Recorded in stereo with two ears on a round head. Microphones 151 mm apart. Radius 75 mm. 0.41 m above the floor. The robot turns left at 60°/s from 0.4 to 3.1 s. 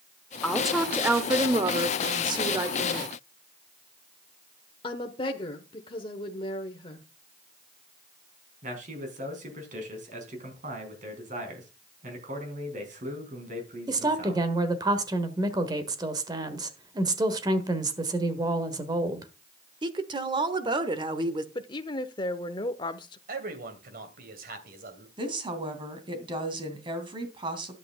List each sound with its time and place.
0.4 s a woman speaking: 5° left (ahead or behind), 1.3 m; by 3.1 s 15° right (ahead or behind), 1.3 m
4.8 s a woman speaking: 30° left (ahead or behind), 1.2 m
8.6 s a man speaking: 45° right (ahead or behind), 4 m
13.9 s a woman speaking: 25° right (ahead or behind), 1.4 m
19.8 s a woman speaking: 30° right (ahead or behind), 1.2 m
21.6 s a woman speaking: 25° left (ahead or behind), 0.8 m
23.3 s a man speaking: 55° right (ahead or behind), 2.5 m
25.2 s a woman speaking: 30° right (ahead or behind), 2.5 m